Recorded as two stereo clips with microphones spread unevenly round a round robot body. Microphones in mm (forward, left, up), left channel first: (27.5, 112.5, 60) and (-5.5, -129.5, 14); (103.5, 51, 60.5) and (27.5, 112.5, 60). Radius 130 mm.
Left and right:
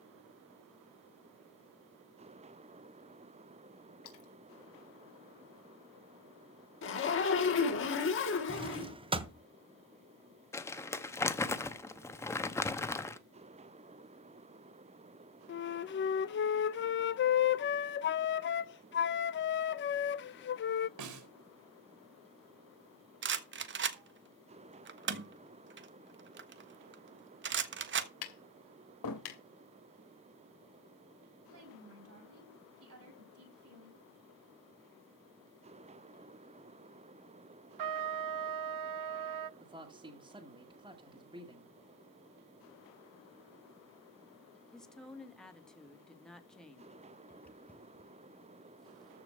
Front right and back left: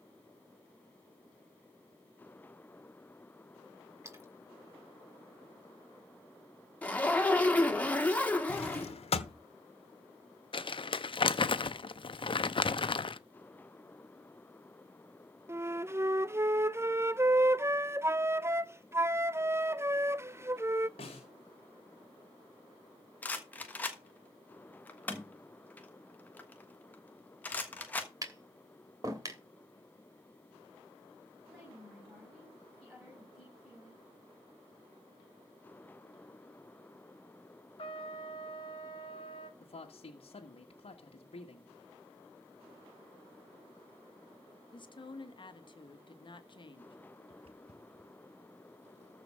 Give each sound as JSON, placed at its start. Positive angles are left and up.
{"t": 4.0, "sound": "a splash", "azimuth_deg": 80, "distance_m": 3.5}
{"t": 6.8, "sound": "a zipper", "azimuth_deg": 35, "distance_m": 2.5}
{"t": 8.5, "sound": "a drawer", "azimuth_deg": -25, "distance_m": 1.1}
{"t": 10.5, "sound": "crumpling", "azimuth_deg": 0, "distance_m": 0.9}
{"t": 15.5, "sound": "a flute", "azimuth_deg": 100, "distance_m": 0.6}
{"t": 21.0, "sound": "a snare drum", "azimuth_deg": -90, "distance_m": 2.5}
{"t": 23.2, "sound": "a rattle", "azimuth_deg": -110, "distance_m": 1.3}
{"t": 28.2, "sound": "tapping", "azimuth_deg": 85, "distance_m": 3.0}
{"t": 31.5, "sound": "a woman speaking", "azimuth_deg": -130, "distance_m": 7.5}
{"t": 37.8, "sound": "a trumpet", "azimuth_deg": -95, "distance_m": 0.7}
{"t": 39.6, "sound": "a man speaking", "azimuth_deg": -30, "distance_m": 1.6}
{"t": 44.7, "sound": "a woman speaking", "azimuth_deg": -10, "distance_m": 1.6}
{"t": 47.3, "sound": "footsteps", "azimuth_deg": 150, "distance_m": 1.2}